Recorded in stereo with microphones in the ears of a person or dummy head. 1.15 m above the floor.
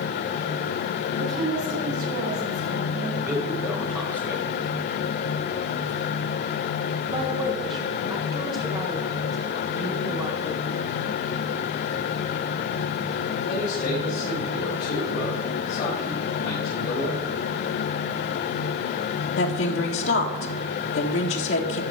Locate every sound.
1.2 s a woman speaking: 55° right (ahead or behind), 6.5 m
3.2 s a man speaking: 5° right (ahead or behind), 3.5 m
7.0 s a woman speaking: 20° right (ahead or behind), 2.5 m
13.4 s a man speaking: 35° left (ahead or behind), 4.5 m
19.4 s a woman speaking: 65° left (ahead or behind), 1.6 m